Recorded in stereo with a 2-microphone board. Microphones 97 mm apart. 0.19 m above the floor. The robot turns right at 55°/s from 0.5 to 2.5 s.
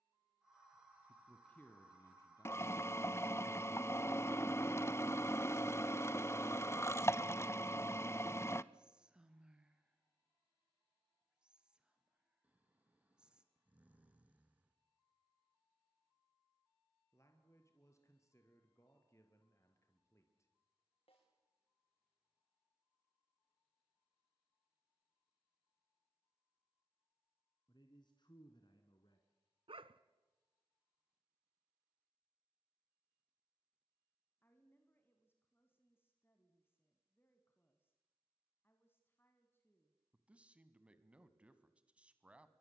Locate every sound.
1.1 s a man speaking: straight ahead, 1.7 m; by 3.4 s 75° left, 1.7 m
2.5 s a drill: 25° left (ahead or behind), 0.6 m; by 8.6 s 30° left (ahead or behind), 0.6 m
8.7 s whispering: 10° right (ahead or behind), 2.5 m
12.4 s snoring: 15° right (ahead or behind), 2.5 m
17.1 s a man speaking: 30° left (ahead or behind), 4 m
21.1 s a snare drum: 80° left, 8.5 m
27.7 s a man speaking: 50° left (ahead or behind), 1.9 m
29.7 s a dog barking: 65° right (ahead or behind), 0.8 m
34.4 s a woman speaking: 25° left (ahead or behind), 1.9 m
40.1 s a man speaking: 10° right (ahead or behind), 1.8 m